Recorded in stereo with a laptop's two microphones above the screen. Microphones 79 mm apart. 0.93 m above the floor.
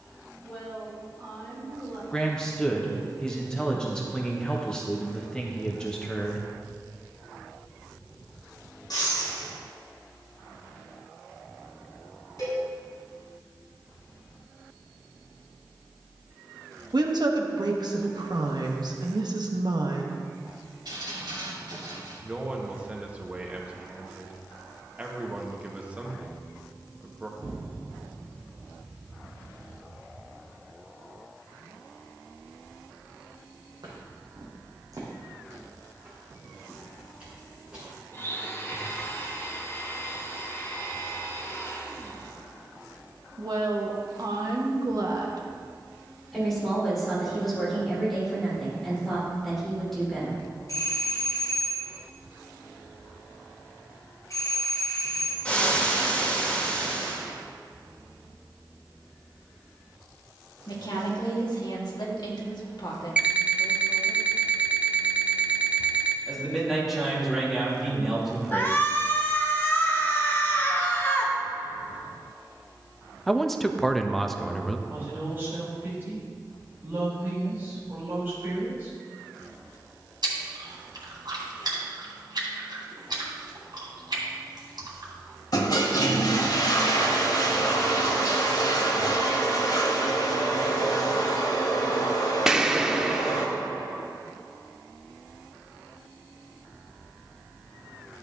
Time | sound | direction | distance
0.4 | a woman speaking | 25° left (ahead or behind) | 3 m
2.1 | a man speaking | 10° left (ahead or behind) | 0.7 m
8.9 | breathing | 55° left (ahead or behind) | 1.7 m
12.4 | a cowbell | 50° left (ahead or behind) | 3.5 m
16.9 | a woman speaking | 60° right (ahead or behind) | 1.0 m
20.9 | dripping | 70° right (ahead or behind) | 3 m
22.2 | a man speaking | 15° right (ahead or behind) | 1.3 m
27.4 | an explosion | 45° right (ahead or behind) | 1.1 m
33.8 | footsteps | 65° right (ahead or behind) | 2.5 m
38.1 | a blender | 30° left (ahead or behind) | 1.3 m
43.4 | a woman speaking | 55° right (ahead or behind) | 1.2 m
46.3 | a woman speaking | centre (ahead or behind) | 3 m
50.7 | a doorbell | 45° left (ahead or behind) | 1.3 m
55.5 | frying | 15° left (ahead or behind) | 1.8 m
60.7 | a woman speaking | 65° left (ahead or behind) | 1.6 m
63.2 | an alarm clock | 15° right (ahead or behind) | 0.7 m
66.3 | a man speaking | 5° right (ahead or behind) | 1.7 m
68.5 | a shout | 25° left (ahead or behind) | 0.7 m
73.3 | a man speaking | 5° left (ahead or behind) | 0.6 m
74.9 | a woman speaking | 30° right (ahead or behind) | 3.5 m
80.2 | chewing | 65° right (ahead or behind) | 2.5 m
85.5 | a toilet flushing | 55° left (ahead or behind) | 1.2 m
92.5 | an explosion | 10° right (ahead or behind) | 0.5 m